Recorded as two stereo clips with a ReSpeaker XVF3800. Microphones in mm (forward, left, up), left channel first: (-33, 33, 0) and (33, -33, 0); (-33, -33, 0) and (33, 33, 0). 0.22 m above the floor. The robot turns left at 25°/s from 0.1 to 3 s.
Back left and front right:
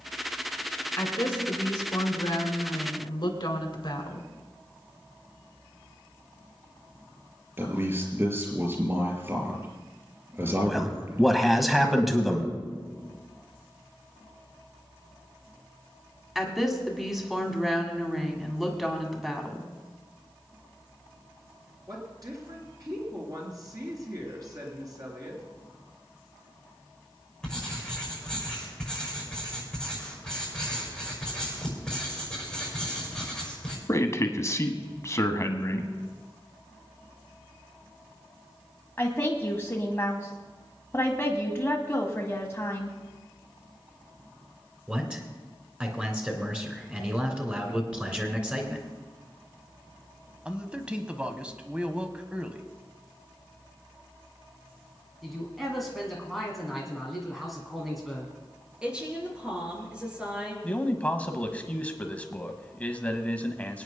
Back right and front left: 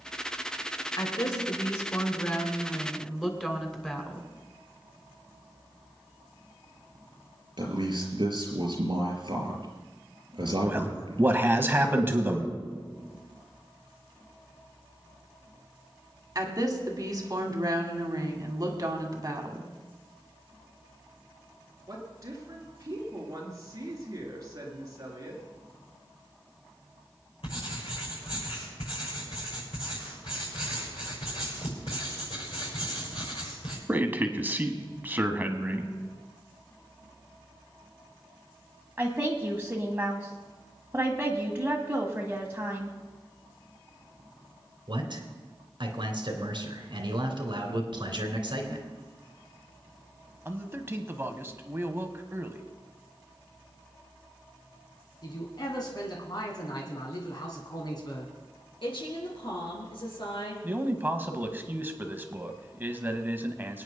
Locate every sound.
1.0 s a woman speaking: 165° right, 2.5 m; by 4.3 s 145° left, 2.5 m
7.6 s a man speaking: 15° left, 5 m
10.7 s a man speaking: 40° left, 1.3 m
16.4 s a woman speaking: 40° left, 2.0 m
21.9 s a woman speaking: straight ahead, 3.5 m
27.4 s writing: 145° right, 6 m
33.9 s a man speaking: 100° left, 1.2 m
39.0 s a woman speaking: 90° left, 1.4 m
44.9 s a man speaking: 30° left, 2.5 m
50.5 s a man speaking: 15° left, 1.1 m
55.2 s a man speaking: 135° right, 1.9 m
58.8 s a woman speaking: 125° right, 4 m
60.6 s a man speaking: 80° left, 1.1 m